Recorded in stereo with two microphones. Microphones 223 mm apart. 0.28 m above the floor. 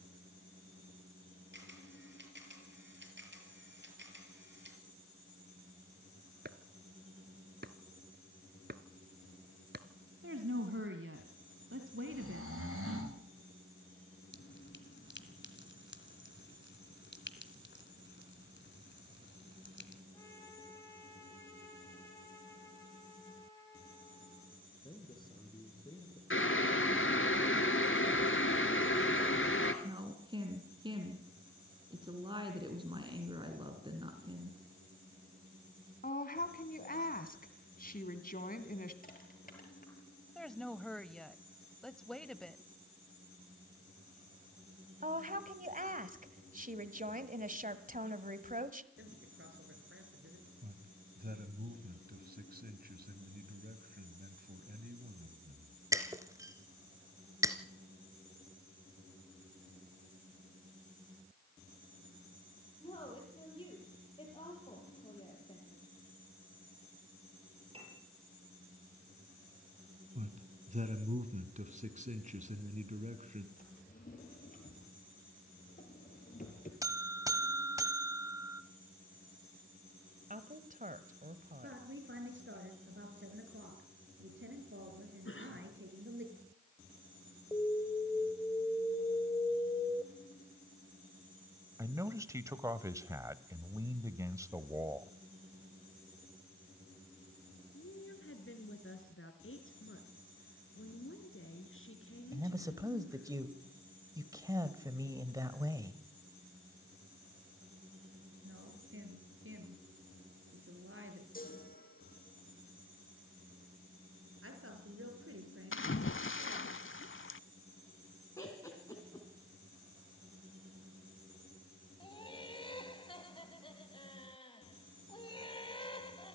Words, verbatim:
There's no hurry yet. Let's wait a bit. No, him, him. It's a lie that it was my anger I loved and not him. Oh, how can you ask? She rejoined in a... There's no hurry yet. Let's wait a bit. Oh, how can you ask? She rejoined in a sharp tone of reproach. That a movement of six inches in any direction meant for any one of them. No, it's no use. It's awful, Juliet said. But that a movement of six inches in any direction. Apple tart or pie. But we finally started about seven o'clock. Lieutenant Baldwin and I taking the lead. I noticed he took off his hat and leaned against the wall. Miriam had been with us about eight months when one day she came. I never supposed that you, you cared for me in that way. No, him, him. It's a lie that... I saw some real pretty things.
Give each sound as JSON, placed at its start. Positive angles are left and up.
{"t": 1.5, "sound": "a camera shutter", "side_deg": -55, "distance_m": 5.0}
{"t": 6.5, "sound": "chopping", "side_deg": -50, "distance_m": 1.3}
{"t": 10.2, "sound": "a woman speaking", "side_deg": -65, "distance_m": 1.9}
{"t": 12.1, "sound": "snoring", "side_deg": -70, "distance_m": 8.5}
{"t": 14.3, "sound": "dripping", "side_deg": 55, "distance_m": 2.5}
{"t": 20.1, "sound": "a trumpet", "side_deg": 15, "distance_m": 6.0}
{"t": 24.8, "sound": "a man speaking", "side_deg": 20, "distance_m": 5.5}
{"t": 26.3, "sound": "boiling", "side_deg": 65, "distance_m": 2.5}
{"t": 29.8, "sound": "a woman speaking", "side_deg": -20, "distance_m": 3.0}
{"t": 36.0, "sound": "a woman speaking", "side_deg": 40, "distance_m": 2.5}
{"t": 39.0, "sound": "crushing", "side_deg": 40, "distance_m": 5.5}
{"t": 40.4, "sound": "a woman speaking", "side_deg": 5, "distance_m": 1.0}
{"t": 45.0, "sound": "a woman speaking", "side_deg": -35, "distance_m": 1.6}
{"t": 49.0, "sound": "a man speaking", "side_deg": -65, "distance_m": 5.0}
{"t": 50.6, "sound": "a man speaking", "side_deg": -45, "distance_m": 2.0}
{"t": 55.9, "sound": "breaking glass", "side_deg": -15, "distance_m": 1.7}
{"t": 62.8, "sound": "a woman speaking", "side_deg": 25, "distance_m": 10.0}
{"t": 67.7, "sound": "a piano", "side_deg": -25, "distance_m": 6.5}
{"t": 70.2, "sound": "a man speaking", "side_deg": -35, "distance_m": 2.0}
{"t": 73.6, "sound": "a drawer", "side_deg": 40, "distance_m": 4.0}
{"t": 76.8, "sound": "a buzzer", "side_deg": -15, "distance_m": 1.4}
{"t": 80.3, "sound": "a woman speaking", "side_deg": -35, "distance_m": 1.3}
{"t": 81.6, "sound": "a woman speaking", "side_deg": -60, "distance_m": 5.5}
{"t": 85.2, "sound": "a cough", "side_deg": 65, "distance_m": 3.0}
{"t": 87.5, "sound": "an alarm", "side_deg": 15, "distance_m": 2.0}
{"t": 91.8, "sound": "a man speaking", "side_deg": -15, "distance_m": 1.0}
{"t": 97.7, "sound": "a woman speaking", "side_deg": 65, "distance_m": 3.5}
{"t": 102.3, "sound": "a man speaking", "side_deg": -15, "distance_m": 1.6}
{"t": 108.4, "sound": "a woman speaking", "side_deg": -65, "distance_m": 5.5}
{"t": 111.3, "sound": "a chime", "side_deg": 40, "distance_m": 4.0}
{"t": 114.4, "sound": "a woman speaking", "side_deg": -75, "distance_m": 5.5}
{"t": 115.7, "sound": "a splash", "side_deg": 65, "distance_m": 0.6}
{"t": 118.4, "sound": "laughter", "side_deg": 15, "distance_m": 3.5}
{"t": 122.0, "sound": "laughter", "side_deg": 25, "distance_m": 1.7}